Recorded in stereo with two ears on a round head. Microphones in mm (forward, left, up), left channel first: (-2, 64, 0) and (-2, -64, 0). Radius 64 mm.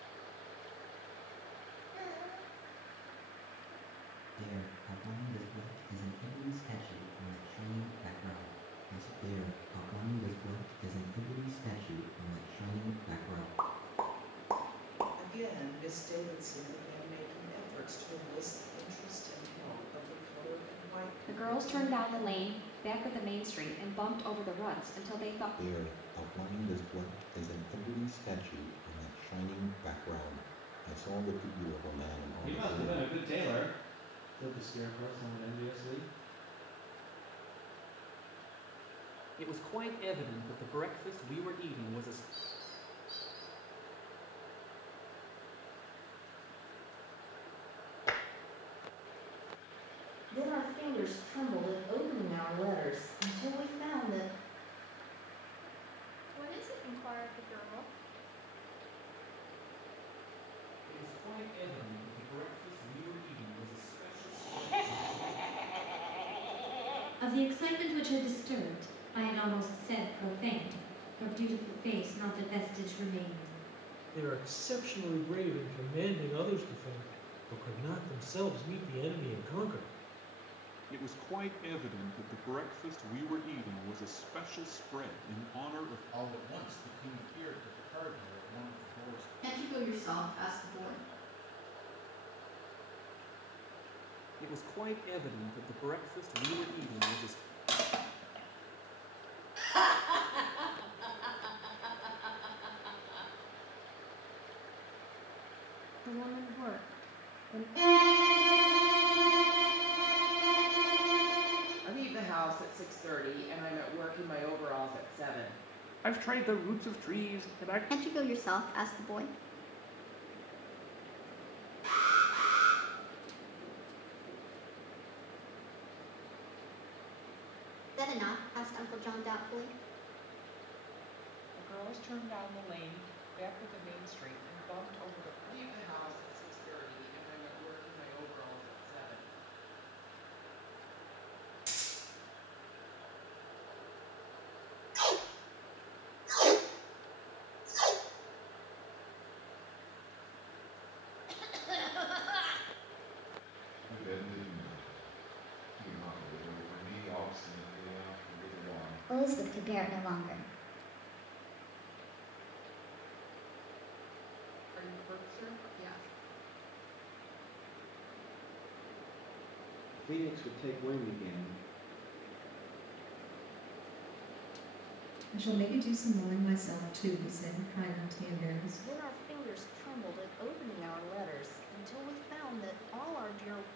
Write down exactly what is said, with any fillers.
There, Papuan Lakewood is an ebony statue on a shining background. Yes, there, Papuan Lakewood is an ebony statue on a shining background. Again, Miss Davidson began making efforts to enlist the interest and help of the colored and white people. The girls turned down the lane back of the main street and bumped over the ruts until they thought. There, Papuan Lakewood is an ebony statue on a shining background. I saw the figure of a man on He must have been a good tailor, said the Scarecrow somewhat enviously. It was quite evident that the breakfast we were eating was a... Then our fingers trembled at opening our letters until we found that... What is it? Inquired the girl. It was quite evident that the breakfast we were eating was a special spread of the excitement which had disturbed, I had almost said profane, her beautiful face, not a vestige remained. They are exceptionally brave in commanding others to fight, but could not themselves meet the enemy and conquer. It was quite evident that the breakfast we were eating was a special spread in honor of... All at once the king appeared with the cardinal at one of the doors. Can't you go yourself? Asked the boy. It was quite evident that the breakfast we were eating was a... The woman worked and... I leave the house at six thirty and I'm at work in my overalls at seven. I've tried the roots of trees and I... Can't you go yourself? Asked the boy. Is that enough? Asked Uncle John doubtfully. The girls turned down the lane back of the main street and bumped over the... I leave the house at six thirty and I'm at work in my overalls at seven. With Edmund, he hovered over me obstinately after a little while. Elizabeth could bear it no longer. Are you hurt, sir? He asked. The phoenix would take wing again. I shall maybe do some mowing myself too, he said, trying not to be embarrassed. Then our fingers trembled at opening our letters until we found that all our dear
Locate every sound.
1.9 s a child speaking: 60° right (ahead or behind), 4 m
4.4 s a man speaking: 60° right (ahead or behind), 3.5 m
9.2 s a man speaking: 60° right (ahead or behind), 4.5 m
13.6 s a pop: 15° right (ahead or behind), 1.1 m
15.2 s a woman speaking: 70° right (ahead or behind), 2 m
21.3 s a woman speaking: 10° left (ahead or behind), 1.2 m
25.6 s a man speaking: 45° left (ahead or behind), 1.2 m
32.4 s a man speaking: 80° right, 5 m
39.4 s a man speaking: 10° left (ahead or behind), 0.8 m
42.3 s a squeak: 30° right (ahead or behind), 1.8 m
48.1 s tapping: 20° left (ahead or behind), 0.6 m
50.3 s a woman speaking: 45° right (ahead or behind), 2 m
53.2 s a ringtone: 50° left (ahead or behind), 1.0 m
56.4 s a woman speaking: 20° right (ahead or behind), 1.3 m
60.9 s a man speaking: 65° right (ahead or behind), 3 m
64.3 s laughter: centre (ahead or behind), 3.5 m
67.2 s a woman speaking: 80° right, 4.5 m
74.1 s a man speaking: 20° right (ahead or behind), 1.4 m
80.9 s a man speaking: 5° right (ahead or behind), 0.7 m
86.1 s a man speaking: 55° right (ahead or behind), 2.5 m
89.4 s a woman speaking: 80° right, 5 m
94.4 s a man speaking: 20° left (ahead or behind), 0.7 m
96.3 s crushing: 45° right (ahead or behind), 1.2 m
99.6 s laughter: 30° right (ahead or behind), 1.3 m
106.0 s a woman speaking: 20° right (ahead or behind), 0.7 m
107.8 s a violin: 20° right (ahead or behind), 2.5 m
111.8 s a woman speaking: 20° right (ahead or behind), 1.1 m
116.0 s a man speaking: 15° left (ahead or behind), 0.6 m
117.9 s a woman speaking: 10° left (ahead or behind), 0.8 m
121.8 s an alarm: 60° right (ahead or behind), 4.5 m
128.0 s a woman speaking: 25° right (ahead or behind), 1.9 m
131.6 s a woman speaking: 5° right (ahead or behind), 1.1 m
135.4 s a woman speaking: 75° right (ahead or behind), 3.5 m
141.7 s a camera shutter: 75° right (ahead or behind), 4.5 m
144.9 s tape being pulled: 35° right (ahead or behind), 0.6 m
151.3 s a cough: 5° right (ahead or behind), 1.2 m
153.8 s a man speaking: 35° right (ahead or behind), 2 m
159.1 s a woman speaking: 5° right (ahead or behind), 1.6 m
164.8 s a woman speaking: 35° right (ahead or behind), 1.5 m
169.9 s a man speaking: 25° left (ahead or behind), 1.0 m
175.3 s a woman speaking: 65° right (ahead or behind), 4.5 m
178.8 s a woman speaking: 5° right (ahead or behind), 0.8 m